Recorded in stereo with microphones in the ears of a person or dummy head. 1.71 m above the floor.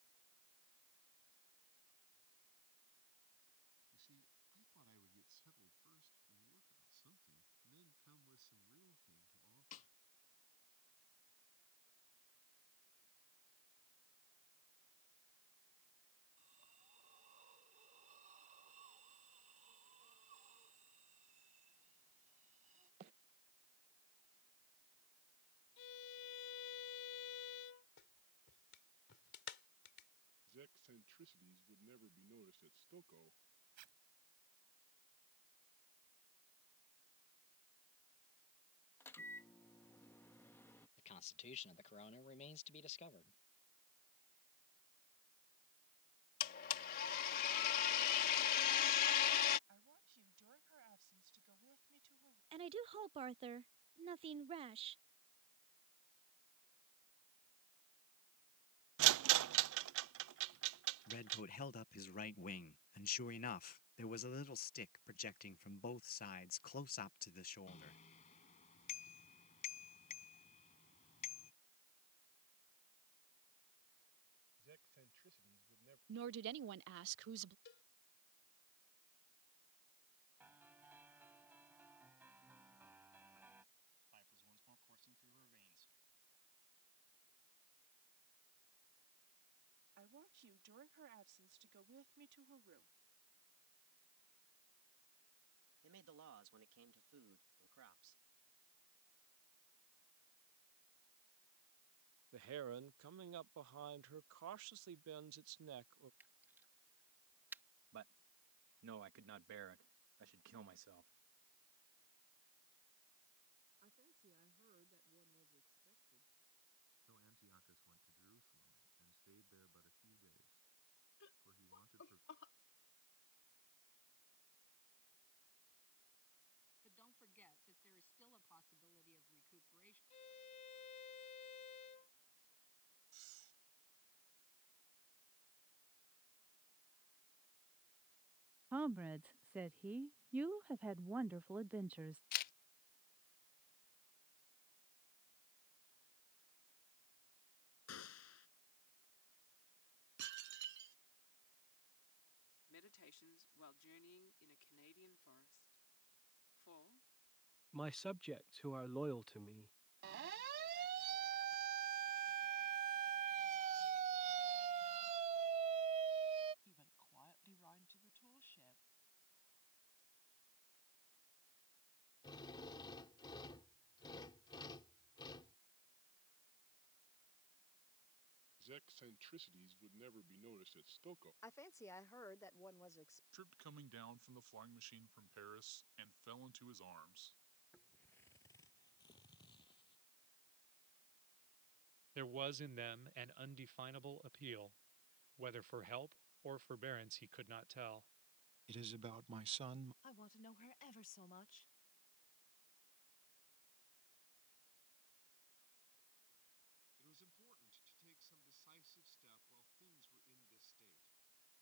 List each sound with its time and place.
3.9 s a man speaking: 85° right; by 9.9 s 90° right
9.7 s a snare drum: 40° left (ahead or behind)
16.4 s a hiss: 35° right (ahead or behind)
23.0 s a bird: 35° right (ahead or behind)
25.8 s a violin: 65° left (ahead or behind)
28.0 s a clap: 60° left (ahead or behind)
30.5 s a man speaking: 60° right (ahead or behind)
33.8 s a zipper: 50° right (ahead or behind)
39.0 s a microwave: 10° left (ahead or behind)
41.0 s a man speaking: 35° left (ahead or behind)
46.4 s a blender: 50° left (ahead or behind)
49.7 s a woman speaking: 75° right (ahead or behind)
52.5 s a woman speaking: 30° right (ahead or behind)
59.0 s a rattle: 70° right (ahead or behind)
61.1 s a man speaking: 50° left (ahead or behind)
67.7 s a bicycle bell: 35° left (ahead or behind)
74.6 s a man speaking: 60° right (ahead or behind)
76.1 s a woman speaking: 65° right (ahead or behind)
77.7 s a cowbell: 55° left (ahead or behind)
80.4 s a piano: 10° right (ahead or behind)
84.1 s a man speaking: 45° right (ahead or behind)
90.0 s a woman speaking: 55° right (ahead or behind)
95.8 s a man speaking: 80° right
102.3 s a man speaking: 75° right (ahead or behind)
106.2 s a camera shutter: 10° right (ahead or behind)
107.9 s a man speaking: 65° right (ahead or behind)
113.8 s a woman speaking: 35° right (ahead or behind)
117.1 s a man speaking: 90° right
121.2 s laughter: 65° left (ahead or behind)
126.8 s a woman speaking: 10° left (ahead or behind)
130.1 s a violin: 35° left (ahead or behind)
133.1 s breathing: 85° right
138.7 s a woman speaking: 5° right (ahead or behind)
142.3 s a camera shutter: 50° left (ahead or behind)
147.9 s a gunshot: 75° left (ahead or behind)
150.2 s dishes clattering: 60° right (ahead or behind)
152.7 s a woman speaking: 75° left (ahead or behind)
157.7 s a man speaking: 5° left (ahead or behind)
160.0 s a siren: 55° right (ahead or behind); by 166.6 s 30° right (ahead or behind)
166.7 s a woman speaking: 10° left (ahead or behind)
172.2 s a drill: 25° left (ahead or behind)
178.6 s a man speaking: 35° right (ahead or behind)
181.4 s a woman speaking: 15° left (ahead or behind)
183.3 s a man speaking: 85° right
187.7 s footsteps: 5° left (ahead or behind); by 190.0 s 25° left (ahead or behind)
192.2 s a man speaking: 45° right (ahead or behind)
198.7 s a man speaking: 25° right (ahead or behind)
200.0 s a woman speaking: 45° left (ahead or behind)
207.0 s a man speaking: 40° right (ahead or behind)